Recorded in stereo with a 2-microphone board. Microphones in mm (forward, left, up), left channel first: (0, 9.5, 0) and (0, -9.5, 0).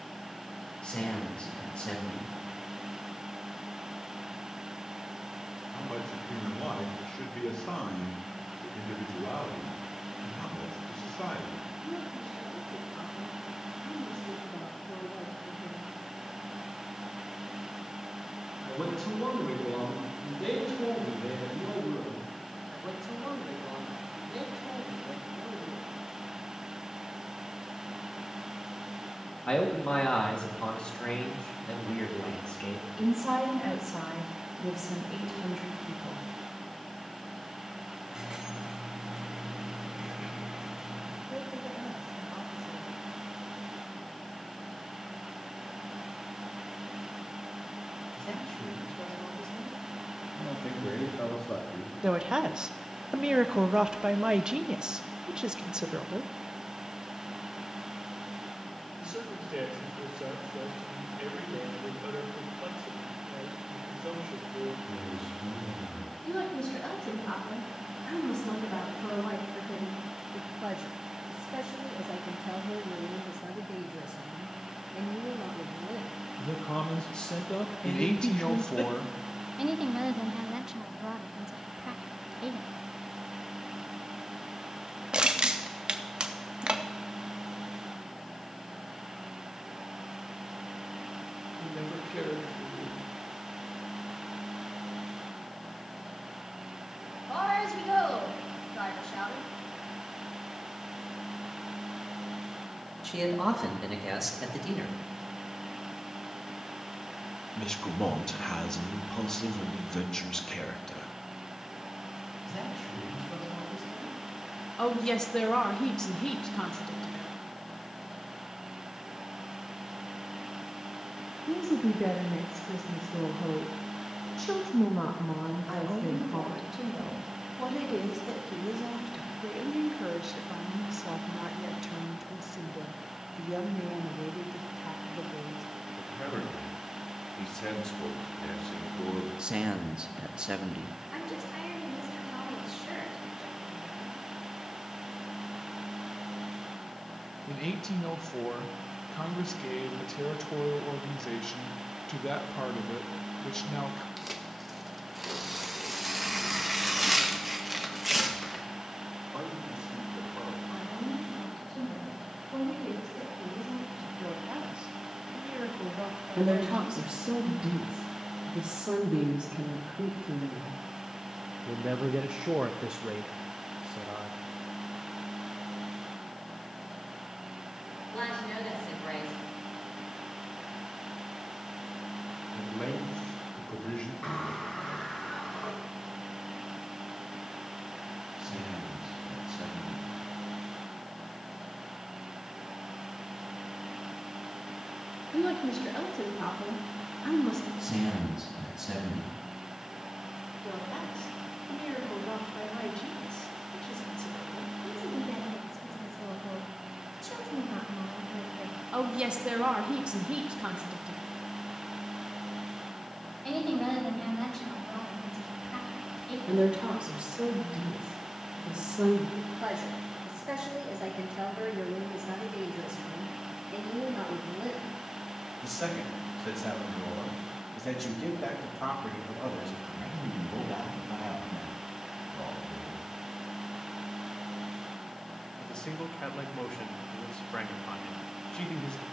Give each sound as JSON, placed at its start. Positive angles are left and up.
{"t": 0.8, "sound": "a man speaking", "side_deg": 85, "distance_m": 2.5}
{"t": 5.7, "sound": "a man speaking", "side_deg": 45, "distance_m": 1.9}
{"t": 11.8, "sound": "a woman speaking", "side_deg": 85, "distance_m": 1.6}
{"t": 18.6, "sound": "a man speaking", "side_deg": 20, "distance_m": 5.0}
{"t": 22.7, "sound": "a man speaking", "side_deg": -5, "distance_m": 2.5}
{"t": 29.5, "sound": "a man speaking", "side_deg": 70, "distance_m": 1.4}
{"t": 33.0, "sound": "a woman speaking", "side_deg": 0, "distance_m": 4.5}
{"t": 38.1, "sound": "a squeak", "side_deg": -40, "distance_m": 2.5}
{"t": 41.3, "sound": "a woman speaking", "side_deg": 0, "distance_m": 5.0}
{"t": 48.1, "sound": "a man speaking", "side_deg": 60, "distance_m": 2.5}
{"t": 50.3, "sound": "a man speaking", "side_deg": 50, "distance_m": 1.5}
{"t": 52.0, "sound": "a woman speaking", "side_deg": -45, "distance_m": 0.7}
{"t": 59.0, "sound": "a man speaking", "side_deg": -65, "distance_m": 2.5}
{"t": 64.8, "sound": "a man speaking", "side_deg": 5, "distance_m": 5.5}
{"t": 66.2, "sound": "a woman speaking", "side_deg": 45, "distance_m": 6.5}
{"t": 70.3, "sound": "a woman speaking", "side_deg": -50, "distance_m": 0.7}
{"t": 76.4, "sound": "a man speaking", "side_deg": 55, "distance_m": 0.7}
{"t": 77.8, "sound": "a man speaking", "side_deg": 55, "distance_m": 1.1}
{"t": 79.6, "sound": "a woman speaking", "side_deg": -25, "distance_m": 0.6}
{"t": 85.1, "sound": "crushing", "side_deg": -55, "distance_m": 0.8}
{"t": 91.6, "sound": "a woman speaking", "side_deg": 0, "distance_m": 2.0}
{"t": 97.3, "sound": "a woman speaking", "side_deg": 40, "distance_m": 2.5}
{"t": 103.0, "sound": "a man speaking", "side_deg": -10, "distance_m": 1.6}
{"t": 107.5, "sound": "a man speaking", "side_deg": 30, "distance_m": 1.0}
{"t": 112.4, "sound": "a man speaking", "side_deg": 5, "distance_m": 5.0}
{"t": 114.8, "sound": "a woman speaking", "side_deg": 35, "distance_m": 1.3}
{"t": 121.5, "sound": "a woman speaking", "side_deg": 20, "distance_m": 0.9}
{"t": 125.7, "sound": "a woman speaking", "side_deg": -10, "distance_m": 2.0}
{"t": 129.4, "sound": "a woman speaking", "side_deg": -15, "distance_m": 1.1}
{"t": 136.0, "sound": "a man speaking", "side_deg": 30, "distance_m": 1.8}
{"t": 139.4, "sound": "a man speaking", "side_deg": -55, "distance_m": 0.8}
{"t": 141.1, "sound": "a woman speaking", "side_deg": -15, "distance_m": 3.5}
{"t": 147.5, "sound": "a man speaking", "side_deg": 25, "distance_m": 0.9}
{"t": 154.2, "sound": "tearing paper", "side_deg": -5, "distance_m": 1.2}
{"t": 159.3, "sound": "a man speaking", "side_deg": -70, "distance_m": 2.5}
{"t": 160.7, "sound": "a woman speaking", "side_deg": 25, "distance_m": 6.0}
{"t": 164.2, "sound": "a woman speaking", "side_deg": -80, "distance_m": 1.4}
{"t": 166.4, "sound": "a woman speaking", "side_deg": -85, "distance_m": 1.2}
{"t": 171.7, "sound": "a man speaking", "side_deg": -55, "distance_m": 0.5}
{"t": 178.1, "sound": "a woman speaking", "side_deg": 85, "distance_m": 6.5}
{"t": 182.6, "sound": "a man speaking", "side_deg": 75, "distance_m": 2.0}
{"t": 184.2, "sound": "a sliding door", "side_deg": 50, "distance_m": 6.5}
{"t": 188.4, "sound": "a man speaking", "side_deg": -30, "distance_m": 4.0}
{"t": 195.3, "sound": "a woman speaking", "side_deg": 35, "distance_m": 1.1}
{"t": 197.8, "sound": "a man speaking", "side_deg": -30, "distance_m": 4.5}
{"t": 200.6, "sound": "a woman speaking", "side_deg": 55, "distance_m": 2.0}
{"t": 204.8, "sound": "a woman speaking", "side_deg": 5, "distance_m": 1.5}
{"t": 208.9, "sound": "a woman speaking", "side_deg": -75, "distance_m": 1.5}
{"t": 213.4, "sound": "a woman speaking", "side_deg": 25, "distance_m": 4.0}
{"t": 216.5, "sound": "a woman speaking", "side_deg": -90, "distance_m": 2.0}
{"t": 219.3, "sound": "a woman speaking", "side_deg": -65, "distance_m": 1.6}
{"t": 225.6, "sound": "a man speaking", "side_deg": 5, "distance_m": 3.0}
{"t": 229.8, "sound": "a man speaking", "side_deg": -15, "distance_m": 5.5}
{"t": 235.6, "sound": "a man speaking", "side_deg": 50, "distance_m": 1.0}